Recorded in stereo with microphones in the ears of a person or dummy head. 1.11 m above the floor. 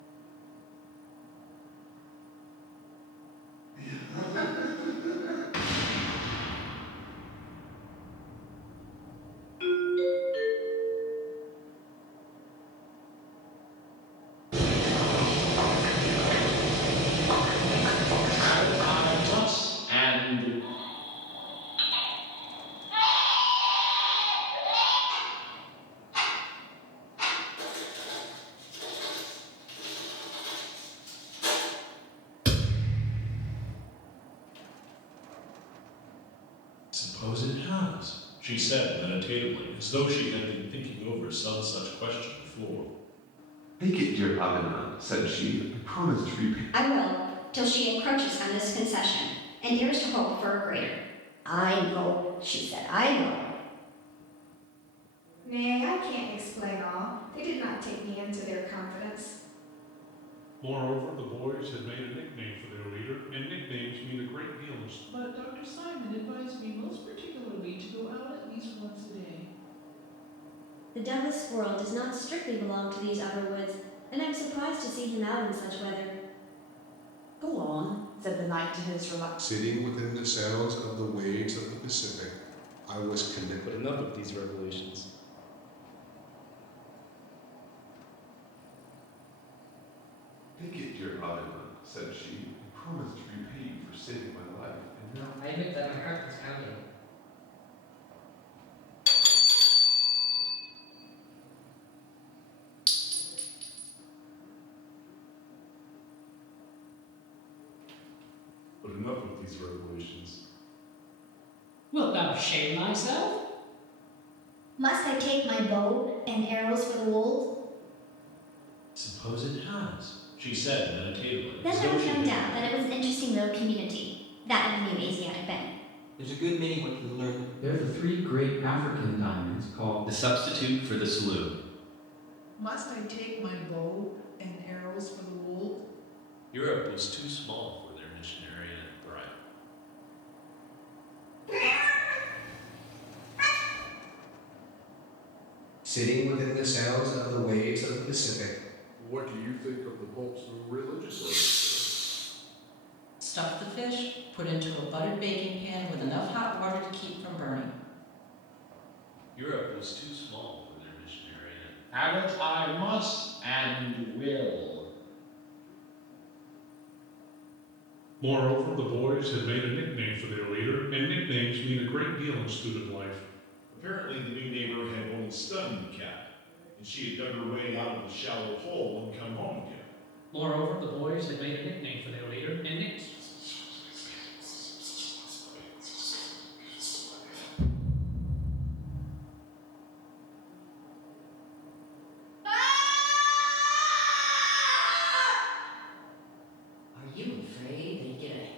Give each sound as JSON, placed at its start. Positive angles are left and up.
{"t": 3.8, "sound": "laughter", "side_deg": 55, "distance_m": 1.8}
{"t": 5.5, "sound": "an explosion", "side_deg": 60, "distance_m": 0.8}
{"t": 9.6, "sound": "a doorbell", "side_deg": 65, "distance_m": 1.6}
{"t": 14.5, "sound": "boiling", "side_deg": -20, "distance_m": 1.2}
{"t": 18.4, "sound": "a man speaking", "side_deg": 65, "distance_m": 1.5}
{"t": 20.6, "sound": "a baby crying", "side_deg": 60, "distance_m": 1.2}
{"t": 25.1, "sound": "ticking", "side_deg": 60, "distance_m": 1.9}
{"t": 27.6, "sound": "writing", "side_deg": 70, "distance_m": 1.9}
{"t": 32.5, "sound": "a thud", "side_deg": -15, "distance_m": 1.0}
{"t": 36.9, "sound": "a man speaking", "side_deg": 50, "distance_m": 1.1}
{"t": 43.8, "sound": "a man speaking", "side_deg": -10, "distance_m": 0.9}
{"t": 46.7, "sound": "a woman speaking", "side_deg": 40, "distance_m": 1.1}
{"t": 51.5, "sound": "a woman speaking", "side_deg": 10, "distance_m": 0.6}
{"t": 55.5, "sound": "a woman speaking", "side_deg": 55, "distance_m": 1.7}
{"t": 60.6, "sound": "a man speaking", "side_deg": -5, "distance_m": 0.8}
{"t": 65.1, "sound": "a woman speaking", "side_deg": -40, "distance_m": 0.7}
{"t": 71.0, "sound": "a woman speaking", "side_deg": 15, "distance_m": 0.7}
{"t": 77.4, "sound": "a woman speaking", "side_deg": -15, "distance_m": 0.6}
{"t": 79.4, "sound": "a man speaking", "side_deg": -30, "distance_m": 0.5}
{"t": 83.7, "sound": "a man speaking", "side_deg": 35, "distance_m": 0.5}
{"t": 90.6, "sound": "a man speaking", "side_deg": 5, "distance_m": 1.0}
{"t": 95.4, "sound": "a man speaking", "side_deg": 55, "distance_m": 0.8}
{"t": 99.1, "sound": "a bell", "side_deg": 45, "distance_m": 1.0}
{"t": 102.9, "sound": "a clink", "side_deg": 5, "distance_m": 0.7}
{"t": 108.8, "sound": "a man speaking", "side_deg": 80, "distance_m": 1.5}
{"t": 111.9, "sound": "a man speaking", "side_deg": 60, "distance_m": 1.2}
{"t": 114.8, "sound": "a woman speaking", "side_deg": -25, "distance_m": 0.9}
{"t": 119.0, "sound": "a man speaking", "side_deg": 55, "distance_m": 1.2}
{"t": 121.6, "sound": "a woman speaking", "side_deg": 0, "distance_m": 0.6}
{"t": 126.2, "sound": "a man speaking", "side_deg": 0, "distance_m": 0.8}
{"t": 127.6, "sound": "a man speaking", "side_deg": 45, "distance_m": 1.1}
{"t": 130.1, "sound": "a man speaking", "side_deg": -20, "distance_m": 0.5}
{"t": 132.6, "sound": "a woman speaking", "side_deg": 70, "distance_m": 0.6}
{"t": 136.5, "sound": "a man speaking", "side_deg": 70, "distance_m": 0.7}
{"t": 141.5, "sound": "a cat meowing", "side_deg": 40, "distance_m": 1.4}
{"t": 145.8, "sound": "a man speaking", "side_deg": 35, "distance_m": 1.2}
{"t": 149.0, "sound": "a man speaking", "side_deg": -45, "distance_m": 0.9}
{"t": 151.1, "sound": "laughter", "side_deg": -10, "distance_m": 0.6}
{"t": 153.2, "sound": "a woman speaking", "side_deg": 60, "distance_m": 1.1}
{"t": 159.4, "sound": "a man speaking", "side_deg": 50, "distance_m": 1.8}
{"t": 161.9, "sound": "a man speaking", "side_deg": -5, "distance_m": 0.9}
{"t": 168.2, "sound": "a man speaking", "side_deg": -15, "distance_m": 0.7}
{"t": 173.7, "sound": "a man speaking", "side_deg": 70, "distance_m": 1.4}
{"t": 180.3, "sound": "a man speaking", "side_deg": 25, "distance_m": 0.7}
{"t": 183.0, "sound": "whispering", "side_deg": 15, "distance_m": 1.0}
{"t": 187.6, "sound": "a thud", "side_deg": -45, "distance_m": 0.6}
{"t": 192.4, "sound": "a shout", "side_deg": -30, "distance_m": 0.7}
{"t": 196.9, "sound": "a woman speaking", "side_deg": 25, "distance_m": 1.0}